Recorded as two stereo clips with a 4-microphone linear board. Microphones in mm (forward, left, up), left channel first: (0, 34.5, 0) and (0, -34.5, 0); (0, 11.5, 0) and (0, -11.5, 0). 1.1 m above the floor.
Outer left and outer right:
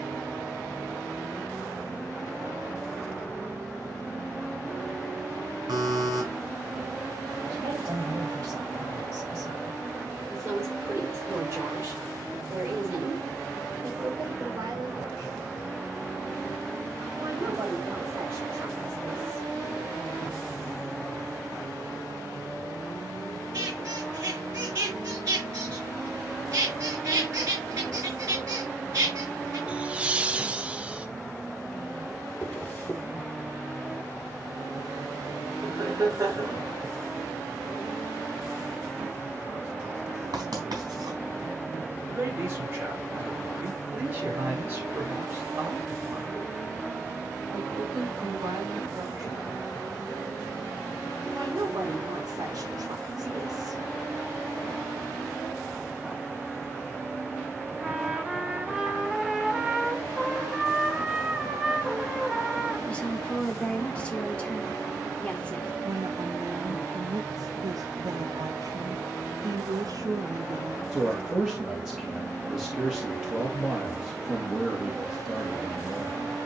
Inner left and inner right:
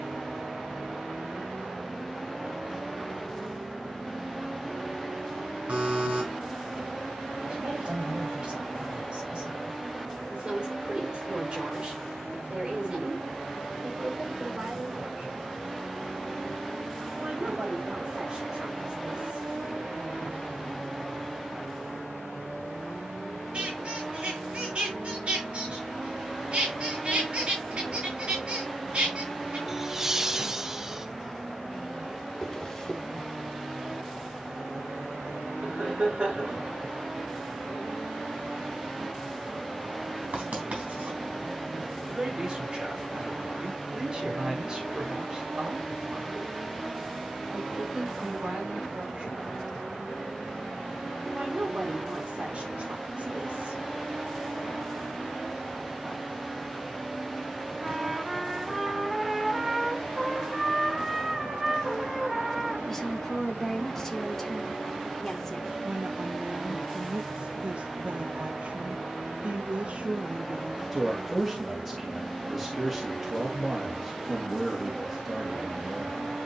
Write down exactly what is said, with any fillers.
It sounds pretty slow, Josh. Where is he? He opened the right lock. 如果你刚在山上 business Very decent chap, I don't mind. Please, Your Highness, perhaps I could mind. He opened a right lock. Why, nobody wants such a truck as this. You sound forward very much to your return. Yes, yes. When I am amidst this bad action, he will surely be. So our first night's camp was scarcely twelve miles from where we had started in the morning.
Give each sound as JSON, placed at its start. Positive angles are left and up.
{"t": 5.7, "sound": "a buzzer", "side_deg": -70, "distance_m": 4.0}
{"t": 7.5, "sound": "a man speaking", "side_deg": -60, "distance_m": 7.5}
{"t": 10.3, "sound": "a woman speaking", "side_deg": -45, "distance_m": 5.0}
{"t": 13.8, "sound": "a woman speaking", "side_deg": -65, "distance_m": 4.5}
{"t": 17.2, "sound": "a woman speaking", "side_deg": -40, "distance_m": 4.5}
{"t": 23.5, "sound": "a squeak", "side_deg": -50, "distance_m": 5.5}
{"t": 29.7, "sound": "laughter", "side_deg": -15, "distance_m": 0.5}
{"t": 32.4, "sound": "a zipper", "side_deg": 25, "distance_m": 1.9}
{"t": 35.6, "sound": "laughter", "side_deg": -55, "distance_m": 4.5}
{"t": 40.3, "sound": "writing", "side_deg": -75, "distance_m": 3.5}
{"t": 42.1, "sound": "a man speaking", "side_deg": -35, "distance_m": 3.5}
{"t": 43.9, "sound": "a man speaking", "side_deg": -30, "distance_m": 4.0}
{"t": 47.5, "sound": "a woman speaking", "side_deg": -70, "distance_m": 4.0}
{"t": 51.3, "sound": "a woman speaking", "side_deg": -65, "distance_m": 3.0}
{"t": 57.8, "sound": "a trumpet", "side_deg": -10, "distance_m": 1.3}
{"t": 62.9, "sound": "a woman speaking", "side_deg": 20, "distance_m": 1.7}
{"t": 65.8, "sound": "a woman speaking", "side_deg": -65, "distance_m": 1.3}
{"t": 70.9, "sound": "a man speaking", "side_deg": -10, "distance_m": 1.8}